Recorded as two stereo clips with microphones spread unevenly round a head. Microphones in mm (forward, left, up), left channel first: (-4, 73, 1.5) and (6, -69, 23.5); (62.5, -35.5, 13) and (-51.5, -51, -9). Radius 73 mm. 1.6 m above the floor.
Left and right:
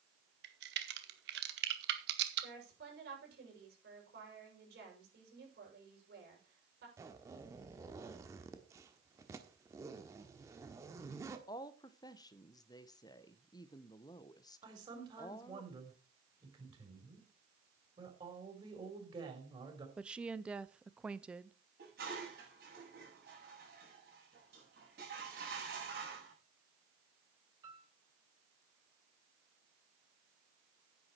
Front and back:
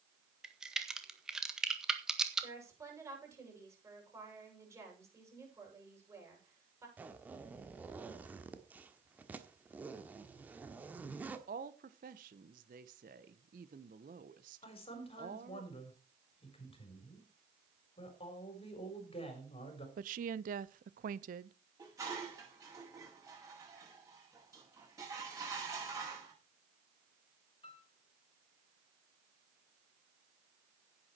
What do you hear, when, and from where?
0.4 s a crack: 85° right, 1.6 m
2.4 s a woman speaking: 105° right, 8 m
7.0 s a zipper: 90° right, 1.2 m
11.5 s a woman speaking: 160° left, 0.9 m
14.6 s a man speaking: 30° right, 4.5 m
20.0 s a woman speaking: 170° right, 0.6 m
21.8 s dishes clattering: 110° right, 7.5 m
27.6 s a piano: 25° right, 3 m